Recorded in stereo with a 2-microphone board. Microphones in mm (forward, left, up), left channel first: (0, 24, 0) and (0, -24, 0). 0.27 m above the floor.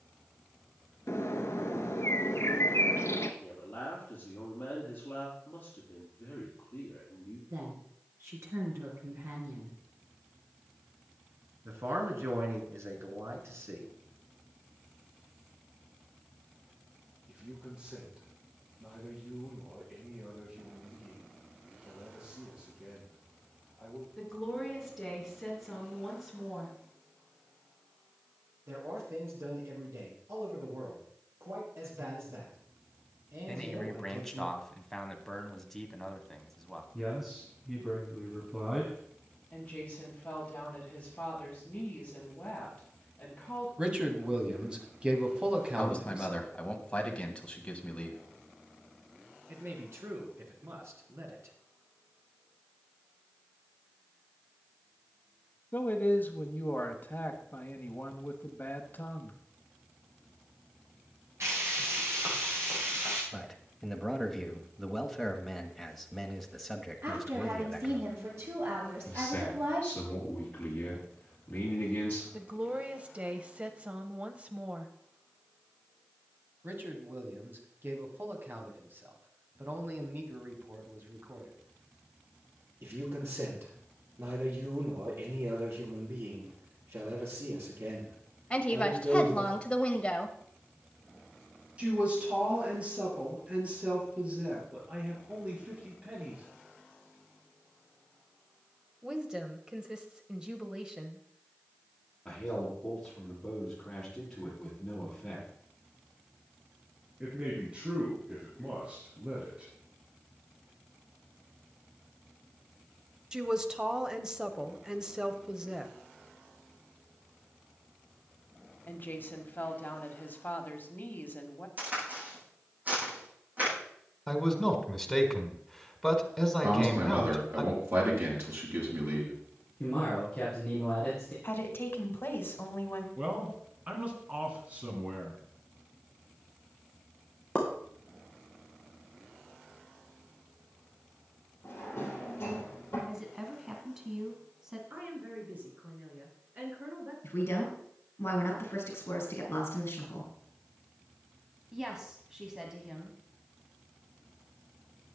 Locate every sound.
1.1 s a bird: 75° left (ahead or behind), 0.9 m
3.4 s a man speaking: 40° left (ahead or behind), 7.5 m
7.5 s a woman speaking: 75° right (ahead or behind), 4 m
11.7 s a man speaking: 65° right (ahead or behind), 2.5 m
17.3 s a man speaking: 15° right (ahead or behind), 7.5 m
24.2 s a woman speaking: centre (ahead or behind), 4.5 m
28.7 s a man speaking: 75° right (ahead or behind), 6.5 m
33.5 s a man speaking: 10° left (ahead or behind), 1.6 m
36.9 s a man speaking: 5° right (ahead or behind), 2.5 m
39.5 s a woman speaking: 30° left (ahead or behind), 7.5 m
43.8 s a man speaking: 20° right (ahead or behind), 2 m
45.8 s a man speaking: 25° left (ahead or behind), 2 m
49.5 s a man speaking: 70° right (ahead or behind), 3 m
55.7 s a man speaking: 40° left (ahead or behind), 1.1 m
61.4 s frying: 70° right (ahead or behind), 7 m
63.3 s a man speaking: centre (ahead or behind), 1.0 m
67.0 s a woman speaking: 75° right (ahead or behind), 6 m
69.0 s a man speaking: 35° left (ahead or behind), 6.5 m
72.3 s a woman speaking: 30° right (ahead or behind), 1.1 m
76.6 s a man speaking: 50° right (ahead or behind), 2 m
82.8 s a man speaking: 65° right (ahead or behind), 5 m
88.5 s a woman speaking: 20° left (ahead or behind), 1.0 m
91.8 s a woman speaking: 25° right (ahead or behind), 5 m
94.7 s a man speaking: 25° right (ahead or behind), 5.5 m
99.0 s a woman speaking: 15° right (ahead or behind), 1.0 m
102.2 s a man speaking: 10° left (ahead or behind), 7.5 m
107.2 s a man speaking: 25° right (ahead or behind), 4 m
113.3 s a woman speaking: 15° right (ahead or behind), 0.9 m
118.9 s a woman speaking: 40° left (ahead or behind), 1.4 m
121.8 s a crack: 40° right (ahead or behind), 7 m
124.3 s a man speaking: centre (ahead or behind), 1.4 m
126.6 s a man speaking: 60° right (ahead or behind), 4.5 m
129.8 s a man speaking: 15° left (ahead or behind), 4 m
131.4 s a woman speaking: 50° left (ahead or behind), 2 m
133.2 s a man speaking: 30° right (ahead or behind), 3 m
137.6 s a pop: 25° left (ahead or behind), 3.5 m
141.6 s a drawer: 50° left (ahead or behind), 6 m
143.1 s a woman speaking: 20° right (ahead or behind), 2 m
144.9 s a woman speaking: 40° right (ahead or behind), 4 m
147.2 s a woman speaking: 60° left (ahead or behind), 4.5 m
151.7 s a woman speaking: 10° right (ahead or behind), 1.6 m